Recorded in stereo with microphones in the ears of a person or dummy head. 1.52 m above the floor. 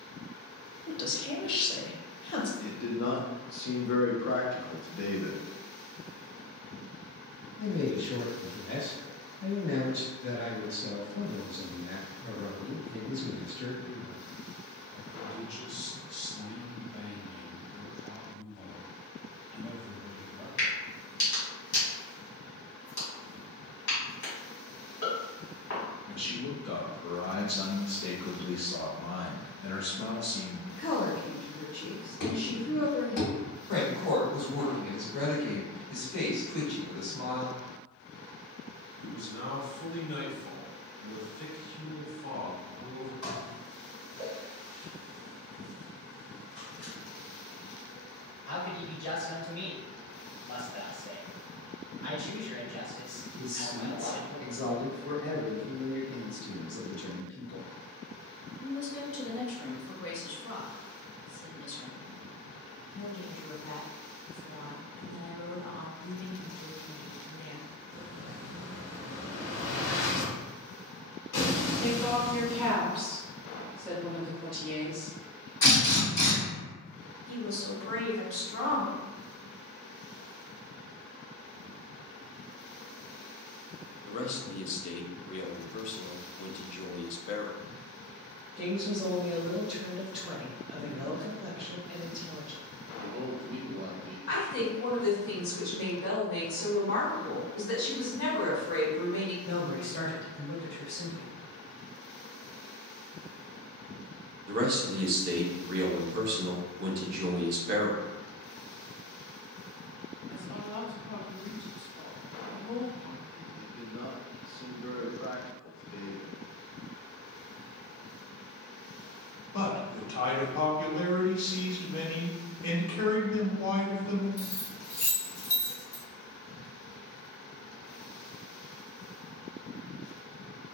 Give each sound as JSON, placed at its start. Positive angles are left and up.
{"t": 0.9, "sound": "a woman speaking", "side_deg": 30, "distance_m": 0.7}
{"t": 2.6, "sound": "a man speaking", "side_deg": 55, "distance_m": 0.7}
{"t": 7.6, "sound": "a man speaking", "side_deg": 60, "distance_m": 1.8}
{"t": 13.8, "sound": "a man speaking", "side_deg": 40, "distance_m": 1.0}
{"t": 20.6, "sound": "a crack", "side_deg": 65, "distance_m": 1.7}
{"t": 26.1, "sound": "a man speaking", "side_deg": 60, "distance_m": 1.0}
{"t": 30.7, "sound": "a woman speaking", "side_deg": 45, "distance_m": 0.5}
{"t": 32.2, "sound": "a thud", "side_deg": 50, "distance_m": 1.9}
{"t": 33.7, "sound": "a woman speaking", "side_deg": 55, "distance_m": 1.6}
{"t": 39.0, "sound": "a man speaking", "side_deg": 65, "distance_m": 1.7}
{"t": 43.2, "sound": "dishes clattering", "side_deg": 45, "distance_m": 1.6}
{"t": 48.5, "sound": "a man speaking", "side_deg": 55, "distance_m": 1.7}
{"t": 53.4, "sound": "a man speaking", "side_deg": 55, "distance_m": 1.7}
{"t": 58.6, "sound": "a woman speaking", "side_deg": 70, "distance_m": 1.0}
{"t": 62.9, "sound": "a woman speaking", "side_deg": 55, "distance_m": 1.6}
{"t": 67.9, "sound": "an explosion", "side_deg": 75, "distance_m": 0.9}
{"t": 71.8, "sound": "a woman speaking", "side_deg": 5, "distance_m": 0.9}
{"t": 75.6, "sound": "a drill", "side_deg": 65, "distance_m": 1.6}
{"t": 77.3, "sound": "a woman speaking", "side_deg": 75, "distance_m": 1.2}
{"t": 84.1, "sound": "a man speaking", "side_deg": 40, "distance_m": 0.5}
{"t": 88.6, "sound": "a woman speaking", "side_deg": 0, "distance_m": 1.2}
{"t": 93.0, "sound": "a man speaking", "side_deg": -55, "distance_m": 0.6}
{"t": 94.3, "sound": "a woman speaking", "side_deg": 65, "distance_m": 1.5}
{"t": 99.4, "sound": "a man speaking", "side_deg": 60, "distance_m": 1.6}
{"t": 104.5, "sound": "a man speaking", "side_deg": -50, "distance_m": 0.7}
{"t": 110.3, "sound": "a woman speaking", "side_deg": 60, "distance_m": 1.0}
{"t": 113.5, "sound": "a man speaking", "side_deg": 45, "distance_m": 1.2}
{"t": 119.5, "sound": "a man speaking", "side_deg": 80, "distance_m": 1.2}
{"t": 124.4, "sound": "keys jangling", "side_deg": 60, "distance_m": 1.7}